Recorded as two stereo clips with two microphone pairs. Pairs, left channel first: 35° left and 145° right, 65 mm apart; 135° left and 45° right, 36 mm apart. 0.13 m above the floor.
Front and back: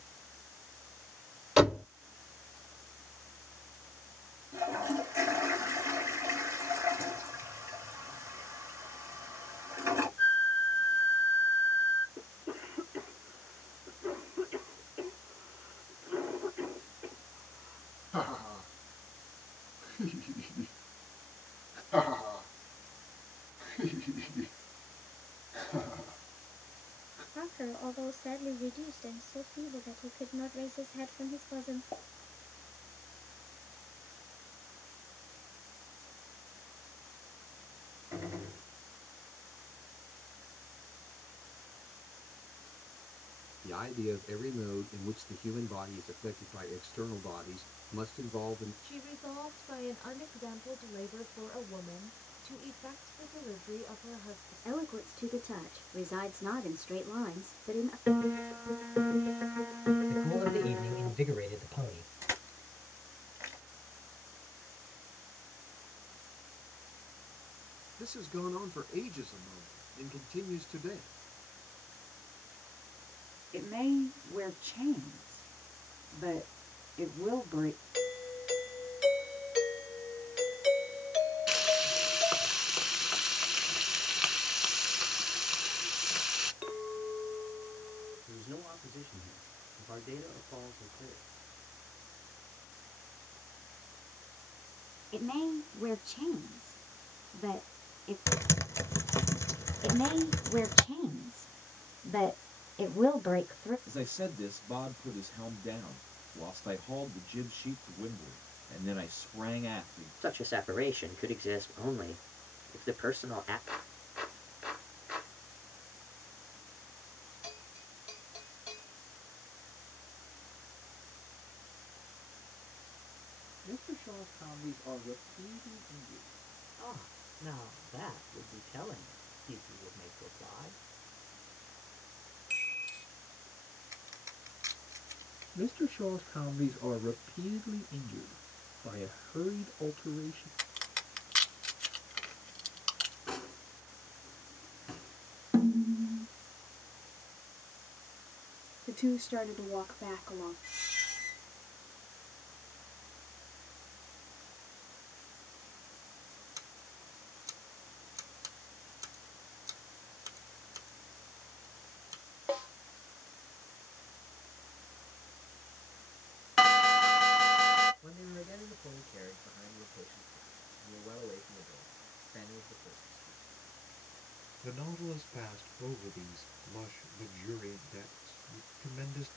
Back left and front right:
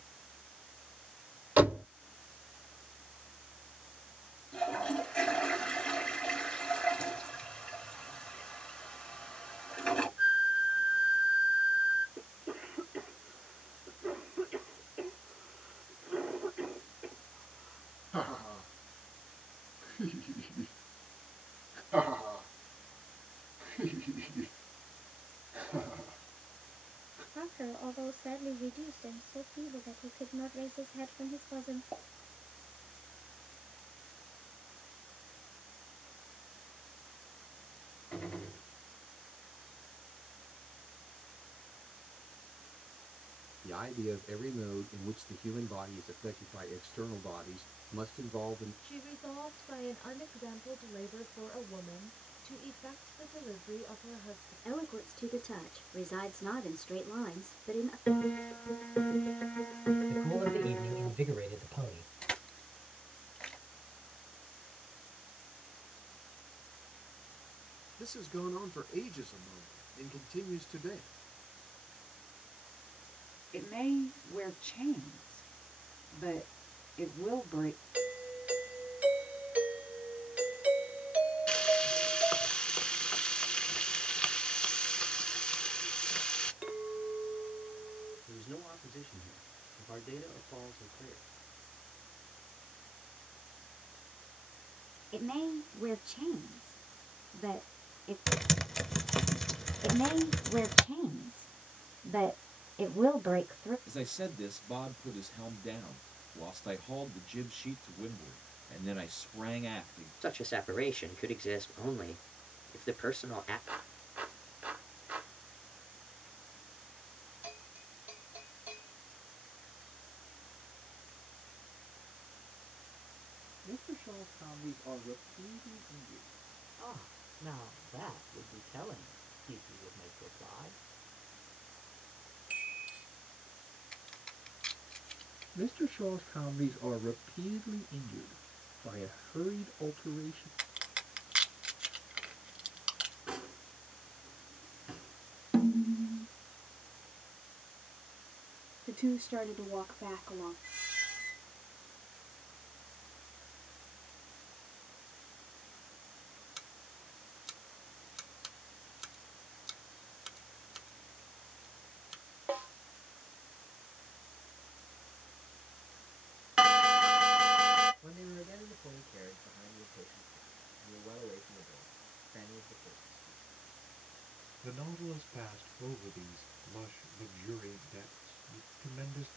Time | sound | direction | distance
1.6 | a door slam | 60° right | 2.5 m
4.5 | a toilet flushing | 170° right | 1.9 m
10.2 | a flute | 15° right | 0.7 m
12.2 | a cough | 90° right | 1.9 m
18.1 | laughter | 115° left | 1.3 m
21.9 | laughter | 50° right | 2.5 m
27.4 | a woman speaking | 50° right | 2 m
31.9 | a pop | 20° left | 0.6 m
38.1 | a gunshot | straight behind | 1.8 m
43.6 | a man speaking | 60° right | 1.3 m
48.8 | a woman speaking | 125° left | 1.1 m
54.6 | a woman speaking | 175° left | 1.5 m
58.1 | a piano | 155° left | 1.6 m
60.1 | a man speaking | 70° right | 2.5 m
62.2 | crushing | 170° right | 2 m
68.0 | a man speaking | 170° right | 1.1 m
73.5 | a woman speaking | 170° left | 1.8 m
77.9 | a doorbell | 70° right | 2.5 m
81.5 | frying | 140° left | 0.8 m
86.6 | a clink | 105° right | 1.0 m
88.3 | a man speaking | 165° right | 2 m
95.1 | a woman speaking | 65° right | 1.3 m
98.3 | typing on a keyboard | 55° left | 0.5 m
99.8 | a woman speaking | 50° right | 1.8 m
103.9 | a man speaking | 120° right | 1.9 m
110.2 | a man speaking | straight behind | 1.5 m
113.7 | a clap | 75° right | 2.5 m
117.4 | a bell | 80° right | 2 m
123.6 | a man speaking | 45° right | 1.9 m
126.8 | a man speaking | 75° right | 2.5 m
132.5 | a chime | 70° right | 2.5 m
133.9 | a crack | 160° right | 1.4 m
135.6 | a man speaking | 35° right | 1.6 m
140.6 | a crack | 35° right | 1.5 m
143.3 | cutlery clinking | 45° right | 0.7 m
145.5 | a snare drum | 145° right | 0.7 m
148.9 | a woman speaking | 45° right | 2 m
150.6 | a squeak | 75° right | 1.9 m
156.6 | scissors | 125° right | 1.1 m
162.5 | a snare drum | 75° right | 1.7 m
166.6 | an alarm | 50° right | 0.9 m
168.0 | a man speaking | 35° right | 2.5 m
174.6 | a man speaking | 55° right | 2.5 m